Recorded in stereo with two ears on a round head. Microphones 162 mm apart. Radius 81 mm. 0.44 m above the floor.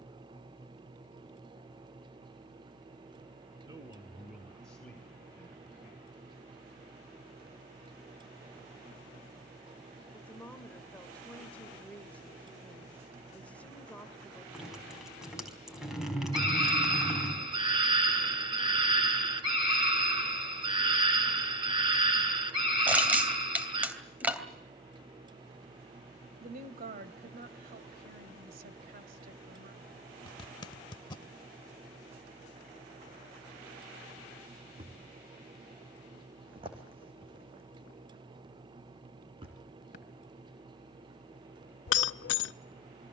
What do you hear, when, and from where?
3.6 s a man speaking: 25° right (ahead or behind), 1.5 m; by 6.0 s 20° left (ahead or behind), 3.5 m
10.1 s a woman speaking: 10° left (ahead or behind), 1.7 m
14.5 s dripping: 5° right (ahead or behind), 4 m
16.3 s a scream: 30° right (ahead or behind), 6.5 m
22.9 s crushing: 10° right (ahead or behind), 2.5 m
26.4 s a woman speaking: 50° right (ahead or behind), 2 m
30.3 s a zipper: 25° left (ahead or behind), 0.7 m
34.8 s a thud: 30° right (ahead or behind), 4 m
39.9 s tapping: 50° left (ahead or behind), 1.8 m
41.9 s breaking glass: 70° left (ahead or behind), 0.5 m